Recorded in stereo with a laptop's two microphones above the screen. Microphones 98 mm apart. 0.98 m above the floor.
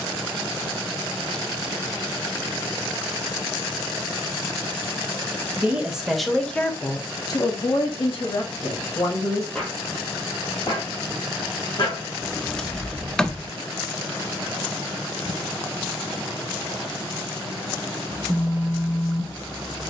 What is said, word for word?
Be especially careful to avoid interrupting one who is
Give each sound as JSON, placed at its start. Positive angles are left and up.
{"t": 5.6, "sound": "a woman speaking", "side_deg": -15, "distance_m": 1.1}
{"t": 9.6, "sound": "footsteps", "side_deg": 10, "distance_m": 1.2}
{"t": 12.2, "sound": "a sliding door", "side_deg": 5, "distance_m": 0.6}
{"t": 18.1, "sound": "a phone buzzing", "side_deg": 55, "distance_m": 1.3}